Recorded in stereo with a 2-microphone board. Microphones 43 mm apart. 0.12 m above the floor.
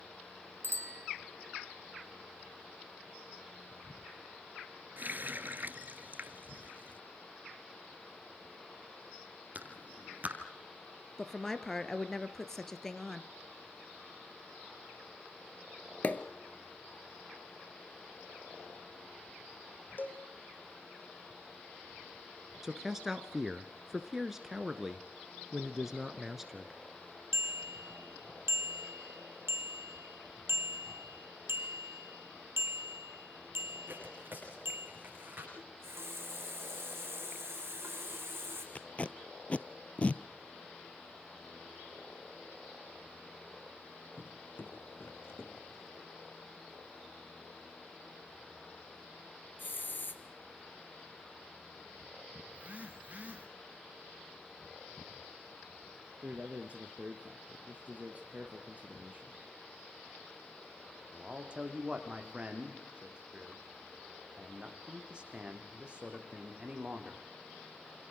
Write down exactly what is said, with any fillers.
But for my part, I would never put such a thing on. So cast out fear, for fear is cowardly when it is not mastered. There's evidence of a third factor, which deserves careful consideration. Well, I'll tell you what, my friend, said Spirit. I am not going to stand for this sort of thing any longer.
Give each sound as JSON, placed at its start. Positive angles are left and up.
{"t": 0.6, "sound": "a bicycle bell", "side_deg": -60, "distance_m": 2.0}
{"t": 5.0, "sound": "a running tap", "side_deg": -45, "distance_m": 1.1}
{"t": 9.6, "sound": "a clap", "side_deg": -35, "distance_m": 3.0}
{"t": 11.2, "sound": "a woman speaking", "side_deg": 10, "distance_m": 1.9}
{"t": 16.0, "sound": "a pop", "side_deg": 40, "distance_m": 1.5}
{"t": 20.0, "sound": "a cowbell", "side_deg": 45, "distance_m": 4.0}
{"t": 22.6, "sound": "a man speaking", "side_deg": -10, "distance_m": 1.4}
{"t": 27.3, "sound": "a bicycle bell", "side_deg": -70, "distance_m": 3.0}
{"t": 33.9, "sound": "tearing paper", "side_deg": -45, "distance_m": 10.0}
{"t": 35.6, "sound": "a running tap", "side_deg": -75, "distance_m": 7.0}
{"t": 38.8, "sound": "tape being pulled", "side_deg": 35, "distance_m": 0.8}
{"t": 44.2, "sound": "footsteps", "side_deg": 50, "distance_m": 3.5}
{"t": 49.6, "sound": "a hiss", "side_deg": 50, "distance_m": 2.5}
{"t": 52.5, "sound": "a phone buzzing", "side_deg": -35, "distance_m": 4.5}
{"t": 56.2, "sound": "a man speaking", "side_deg": -35, "distance_m": 2.5}
{"t": 61.1, "sound": "a man speaking", "side_deg": -25, "distance_m": 5.5}